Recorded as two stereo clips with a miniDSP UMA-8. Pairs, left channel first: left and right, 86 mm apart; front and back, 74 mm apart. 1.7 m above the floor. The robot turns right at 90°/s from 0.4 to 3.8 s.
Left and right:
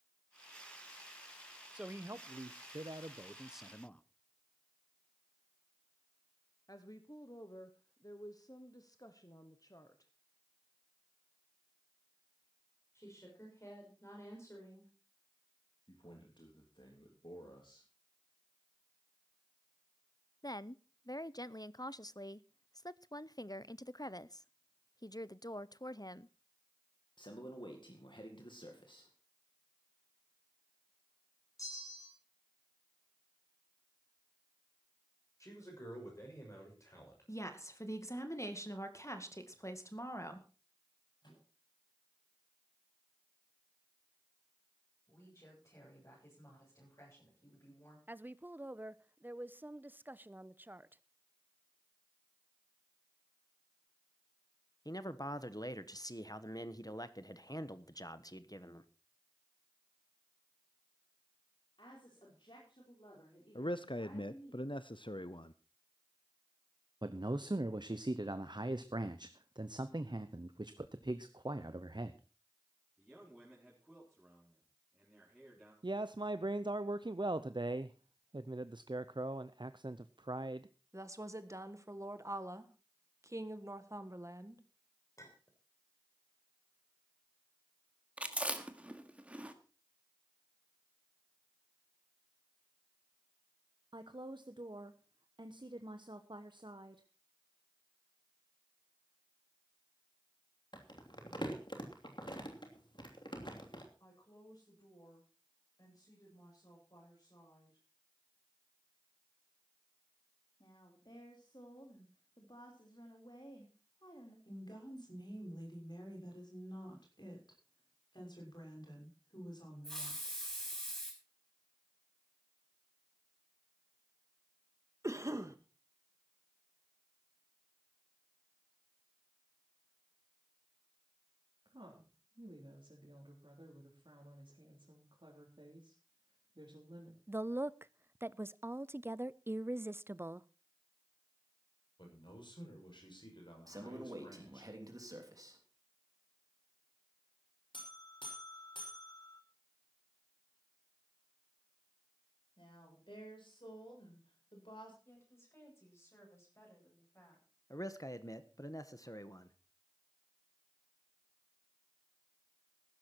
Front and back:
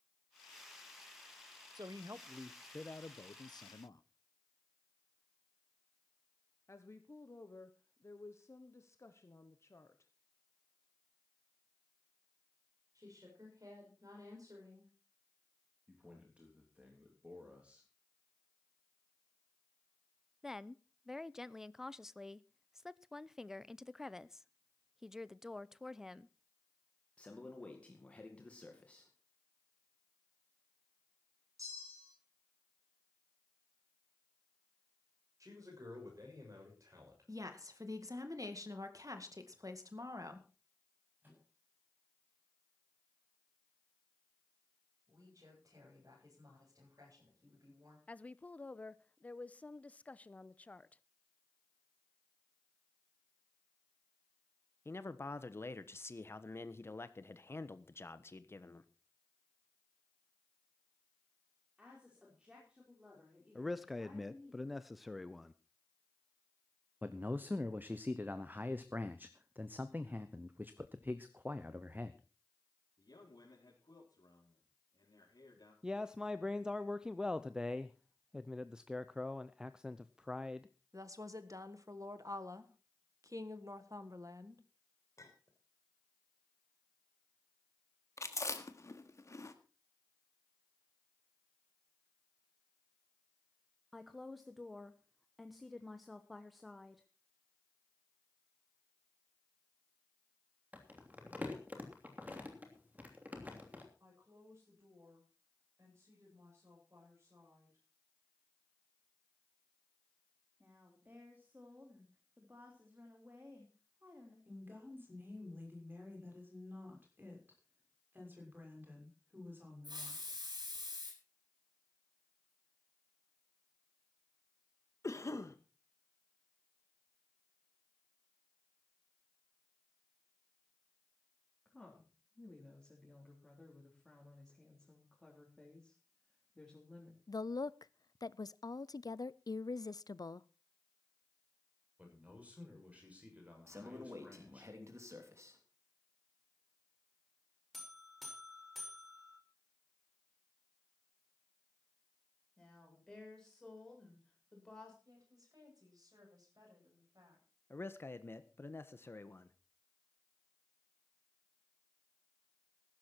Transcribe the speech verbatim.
So he helped Leaf fit out a boat and sent him off. As we pulled over, there was some discussion on the chart. She shook her head, not answering. He pointed to the thing that bore us. Then, very gently and cautiously, slipped one finger into the crevice. He drew the door toward him. Assemble an away team. We're heading to the surface. She was a girl with any amount of talent. Yes, for the examination of our cache takes place tomorrow. We joked Terry about his modest impression that he would be warned. As we pulled over, there was some discussion on the chart. He never bothered later to see how the men he'd elected had handled the jobs he had given them. As this objectionable lover had a risk, I admit, but a necessary one. But no sooner was she seated on the highest branch than something happened which put the pigs quite out of her head. The young women had quilts around them, and their hair down... Yes, my brains are working well today, admitted the Scarecrow, an accent of pride. Thus was it done for Lord Allah, King of Northumberland. I closed the door and seated myself by her side. I closed the door and seated myself by her side. Now the bear's sold and the boss has run away, and I don't know. In God's name, Lady Mary, that is not it, answered Brandon, who was on the rack. Come, really though, said the elder brother with a frown on his handsome, clever face. There's a limit. The look that was altogether irresistible. But no sooner was she seated on the Assemble an away team. We're heading to the surface. Now the bear's sold, and the boss, yet his fancies serve us better than the fact. A risk, I admit, but a necessary one.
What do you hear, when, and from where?
1.8 s a man speaking: 170° right, 0.9 m; by 4.0 s 15° left, 0.9 m
6.7 s a woman speaking: 50° left, 1.1 m
12.9 s a woman speaking: 145° left, 5 m
15.9 s a man speaking: 105° left, 3 m
20.4 s a woman speaking: 100° left, 0.5 m
27.2 s a man speaking: 70° left, 2 m
31.6 s a bell: 140° left, 8 m
35.4 s a man speaking: 140° left, 6 m
37.3 s a woman speaking: 145° left, 2 m
41.2 s a microwave: 120° left, 7.5 m
45.1 s a woman speaking: 140° left, 9.5 m
48.1 s a woman speaking: 50° right, 0.6 m
54.9 s a man speaking: 50° left, 1.1 m
61.8 s a woman speaking: 105° left, 4.5 m
63.5 s a man speaking: 90° left, 0.6 m
67.0 s a man speaking: 115° right, 0.8 m
73.0 s a man speaking: 5° right, 4.5 m
75.8 s a man speaking: 100° right, 0.6 m
80.9 s a woman speaking: 140° right, 1.6 m
85.2 s a clink: 40° left, 3.5 m
88.2 s chewing: 20° right, 1.5 m
93.9 s a woman speaking: 90° right, 1.0 m
100.7 s crumpling: 115° left, 3 m
104.0 s a woman speaking: 130° left, 7.5 m
110.6 s a woman speaking: 120° left, 2.5 m
114.5 s a woman speaking: 120° left, 6.5 m
119.8 s a hiss: 175° left, 6.5 m
125.0 s a cough: 40° right, 1.5 m
131.7 s a woman speaking: 85° right, 3.5 m
137.3 s a woman speaking: 30° right, 0.5 m
142.0 s a man speaking: 110° left, 7 m
143.7 s a man speaking: 135° right, 3 m
147.7 s a buzzer: 90° left, 5.5 m
152.6 s a woman speaking: 80° left, 8 m
155.1 s a woman speaking: 150° left, 8.5 m
157.7 s a man speaking: 50° left, 1.1 m